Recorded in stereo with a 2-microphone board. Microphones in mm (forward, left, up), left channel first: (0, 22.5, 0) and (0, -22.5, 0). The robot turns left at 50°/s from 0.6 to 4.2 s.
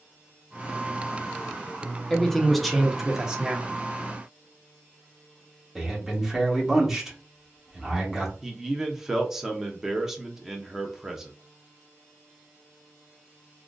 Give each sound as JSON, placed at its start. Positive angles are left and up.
{"t": 2.1, "sound": "a man speaking", "side_deg": 10, "distance_m": 0.8}
{"t": 5.8, "sound": "a man speaking", "side_deg": -5, "distance_m": 1.2}
{"t": 8.4, "sound": "a man speaking", "side_deg": -10, "distance_m": 0.7}